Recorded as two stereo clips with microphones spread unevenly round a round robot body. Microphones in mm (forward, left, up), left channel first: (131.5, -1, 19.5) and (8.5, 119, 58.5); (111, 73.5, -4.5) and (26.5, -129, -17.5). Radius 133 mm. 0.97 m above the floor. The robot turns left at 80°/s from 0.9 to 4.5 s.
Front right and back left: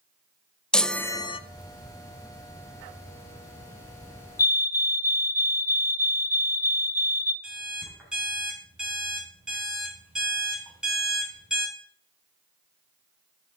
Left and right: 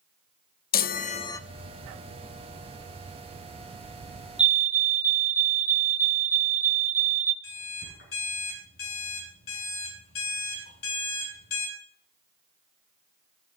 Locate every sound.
0.7 s a chime: 30° left, 0.6 m; by 1.4 s 10° right, 0.6 m
4.4 s a fire alarm: 40° right, 1.2 m; by 7.3 s 50° right, 1.2 m
7.4 s an alarm clock: 55° left, 5.5 m